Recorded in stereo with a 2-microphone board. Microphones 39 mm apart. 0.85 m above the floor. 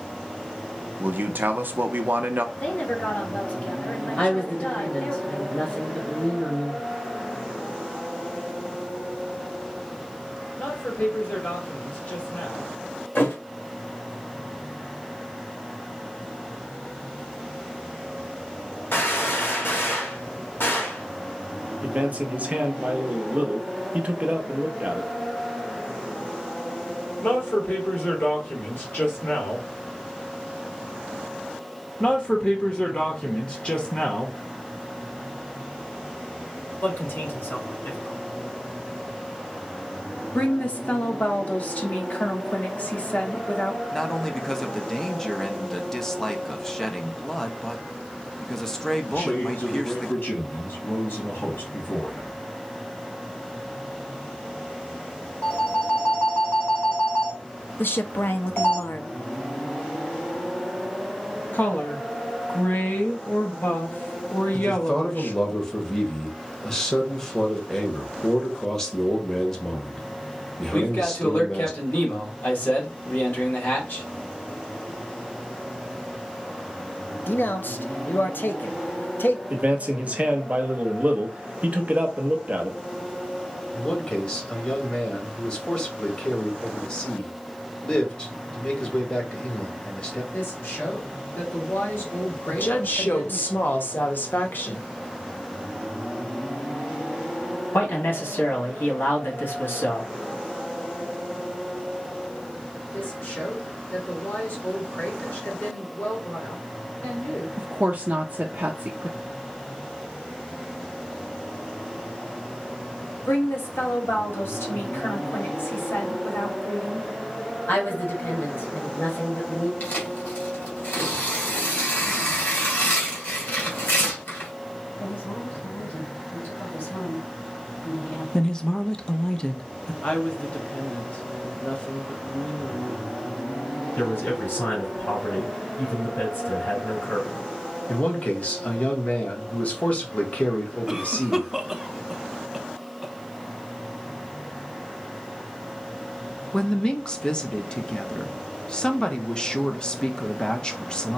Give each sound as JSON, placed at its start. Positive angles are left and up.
{"t": 1.0, "sound": "a man speaking", "side_deg": -55, "distance_m": 0.6}
{"t": 2.5, "sound": "a woman speaking", "side_deg": 40, "distance_m": 1.4}
{"t": 4.2, "sound": "a woman speaking", "side_deg": 25, "distance_m": 1.1}
{"t": 10.6, "sound": "a man speaking", "side_deg": 50, "distance_m": 2.5}
{"t": 13.2, "sound": "a thud", "side_deg": 65, "distance_m": 1.4}
{"t": 18.9, "sound": "a gunshot", "side_deg": 75, "distance_m": 1.2}
{"t": 21.8, "sound": "a man speaking", "side_deg": -40, "distance_m": 0.8}
{"t": 27.2, "sound": "a man speaking", "side_deg": 55, "distance_m": 2.5}
{"t": 32.0, "sound": "a man speaking", "side_deg": 20, "distance_m": 0.8}
{"t": 36.8, "sound": "a man speaking", "side_deg": 60, "distance_m": 1.9}
{"t": 40.3, "sound": "a woman speaking", "side_deg": 45, "distance_m": 1.1}
{"t": 43.9, "sound": "a man speaking", "side_deg": 10, "distance_m": 0.7}
{"t": 49.1, "sound": "a man speaking", "side_deg": 60, "distance_m": 1.3}
{"t": 55.4, "sound": "a phone ringing", "side_deg": 45, "distance_m": 2.5}
{"t": 57.8, "sound": "a woman speaking", "side_deg": 65, "distance_m": 0.7}
{"t": 61.5, "sound": "a woman speaking", "side_deg": 55, "distance_m": 0.8}
{"t": 64.5, "sound": "a man speaking", "side_deg": 15, "distance_m": 1.2}
{"t": 70.7, "sound": "a man speaking", "side_deg": 55, "distance_m": 2.5}
{"t": 77.3, "sound": "a man speaking", "side_deg": 60, "distance_m": 0.6}
{"t": 79.5, "sound": "a man speaking", "side_deg": -40, "distance_m": 0.9}
{"t": 83.7, "sound": "a man speaking", "side_deg": 30, "distance_m": 1.6}
{"t": 90.3, "sound": "a woman speaking", "side_deg": 65, "distance_m": 2.0}
{"t": 92.5, "sound": "a woman speaking", "side_deg": 55, "distance_m": 0.9}
{"t": 97.7, "sound": "a man speaking", "side_deg": 60, "distance_m": 1.7}
{"t": 102.9, "sound": "a woman speaking", "side_deg": 50, "distance_m": 2.5}
{"t": 107.6, "sound": "a woman speaking", "side_deg": -40, "distance_m": 0.5}
{"t": 113.2, "sound": "a woman speaking", "side_deg": 75, "distance_m": 1.6}
{"t": 117.7, "sound": "a woman speaking", "side_deg": 60, "distance_m": 1.4}
{"t": 119.8, "sound": "tearing paper", "side_deg": 50, "distance_m": 2.0}
{"t": 125.0, "sound": "a woman speaking", "side_deg": 55, "distance_m": 1.6}
{"t": 128.3, "sound": "a woman speaking", "side_deg": 20, "distance_m": 0.5}
{"t": 130.0, "sound": "a woman speaking", "side_deg": 30, "distance_m": 1.1}
{"t": 134.0, "sound": "a man speaking", "side_deg": 65, "distance_m": 3.0}
{"t": 137.9, "sound": "a man speaking", "side_deg": 40, "distance_m": 1.0}
{"t": 140.9, "sound": "a cough", "side_deg": -10, "distance_m": 0.7}
{"t": 146.5, "sound": "a woman speaking", "side_deg": 20, "distance_m": 0.6}